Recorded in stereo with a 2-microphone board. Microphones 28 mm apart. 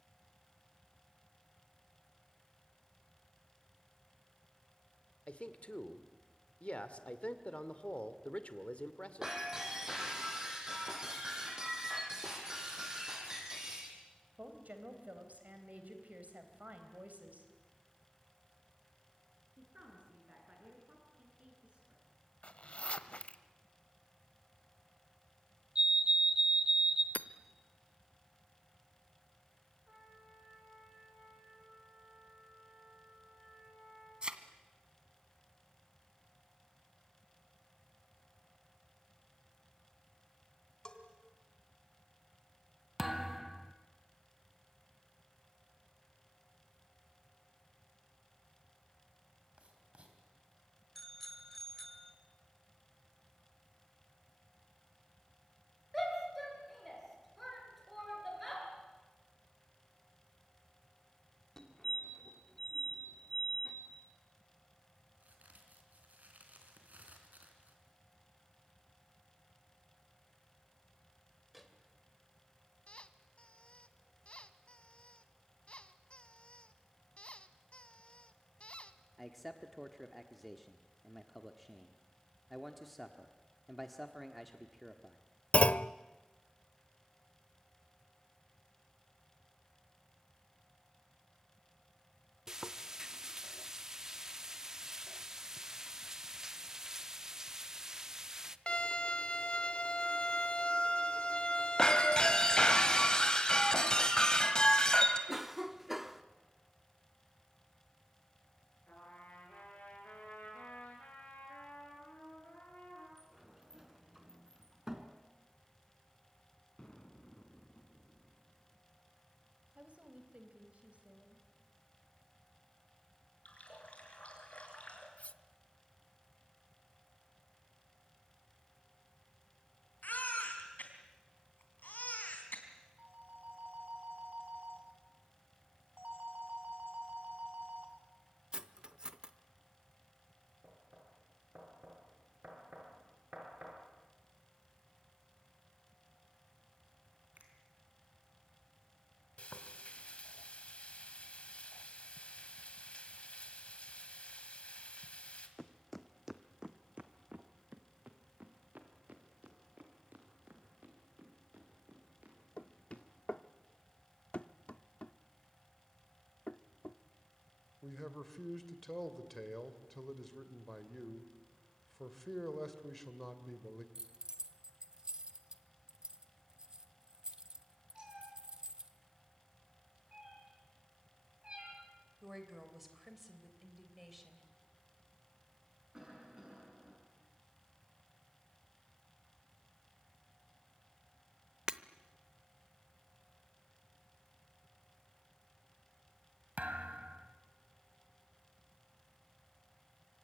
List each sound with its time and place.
5.3 s a man speaking: 50° left (ahead or behind), 1.8 m
9.2 s breaking glass: 20° right (ahead or behind), 5 m
14.4 s a woman speaking: 70° right (ahead or behind), 3.5 m
19.6 s a woman speaking: 45° right (ahead or behind), 7.5 m
22.4 s a zipper: 50° left (ahead or behind), 1.0 m
25.8 s a fire alarm: 30° right (ahead or behind), 1.8 m
27.1 s hammering: 80° left, 0.6 m
29.9 s a trumpet: 45° right (ahead or behind), 9.5 m
34.2 s a thud: 35° right (ahead or behind), 1.5 m
40.9 s a bell: 30° left (ahead or behind), 3 m
43.0 s a thud: 10° right (ahead or behind), 1.3 m
49.6 s writing: 50° right (ahead or behind), 3.5 m
51.0 s a bicycle bell: 10° left (ahead or behind), 2 m
55.9 s a shout: 5° left (ahead or behind), 8.5 m
61.6 s a fire alarm: 20° left (ahead or behind), 2.5 m
65.2 s a crack: 70° right (ahead or behind), 4 m
71.5 s a microwave: centre (ahead or behind), 2.5 m
72.9 s a squeak: 45° left (ahead or behind), 1.0 m
79.2 s a man speaking: centre (ahead or behind), 1.3 m
85.5 s a clunk: 55° left (ahead or behind), 0.5 m
92.5 s frying: 20° right (ahead or behind), 0.8 m
98.7 s a violin: 35° left (ahead or behind), 1.5 m
101.8 s breaking glass: 30° left (ahead or behind), 2 m
105.3 s a cough: 5° right (ahead or behind), 0.9 m
108.9 s a trumpet: 70° left (ahead or behind), 7.5 m
113.2 s a sliding door: 15° right (ahead or behind), 1.9 m
116.8 s an explosion: 30° left (ahead or behind), 2 m
119.8 s a woman speaking: 55° right (ahead or behind), 3 m
123.5 s a running tap: 55° left (ahead or behind), 5 m
125.2 s cutlery clinking: 65° left (ahead or behind), 0.7 m
130.0 s a baby crying: 80° left, 3 m
133.0 s a phone ringing: 75° right (ahead or behind), 3.5 m
138.5 s cutlery clinking: 35° right (ahead or behind), 0.9 m
140.6 s knocking: 60° right (ahead or behind), 5.5 m
147.4 s a finger snap: 70° right (ahead or behind), 4 m
149.4 s frying: 50° left (ahead or behind), 2 m
155.6 s footsteps: 25° left (ahead or behind), 1.4 m; by 163.4 s 85° right, 8.5 m
162.6 s knocking: 50° left (ahead or behind), 0.6 m
167.8 s a man speaking: 10° left (ahead or behind), 2 m
173.9 s keys jangling: 30° right (ahead or behind), 1.1 m
177.9 s a cat meowing: 35° right (ahead or behind), 5.5 m
182.2 s a woman speaking: 5° right (ahead or behind), 3 m
185.9 s a cough: 20° right (ahead or behind), 5.5 m
191.7 s breaking glass: 30° right (ahead or behind), 0.8 m
196.6 s a thud: 65° right (ahead or behind), 1.6 m